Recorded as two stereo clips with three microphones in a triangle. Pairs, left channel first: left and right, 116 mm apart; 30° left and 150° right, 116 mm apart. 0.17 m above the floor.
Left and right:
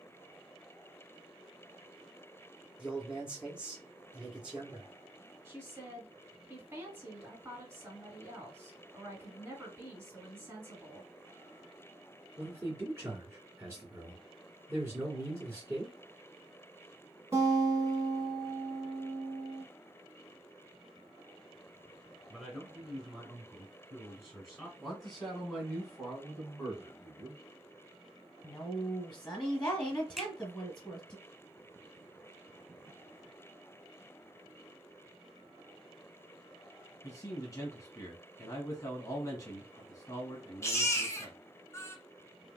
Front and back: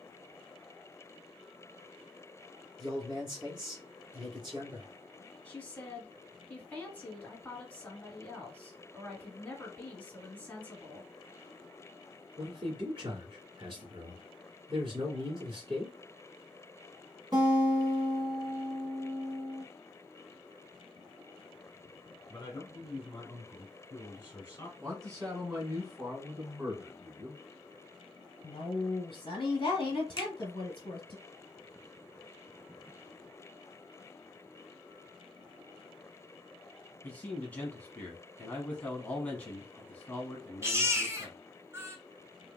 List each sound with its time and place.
2.8 s a man speaking: 165° right, 2.0 m
5.5 s a woman speaking: 40° right, 1.4 m
12.4 s a man speaking: 150° right, 2.5 m
17.3 s a guitar: 135° right, 2 m
22.3 s a man speaking: straight ahead, 1.6 m
24.8 s a man speaking: straight behind, 1.8 m
28.4 s a woman speaking: 20° left, 1.4 m
30.2 s a finger snap: straight ahead, 1.3 m
37.0 s a man speaking: 90° left, 1.1 m
40.6 s a baby crying: 150° left, 0.7 m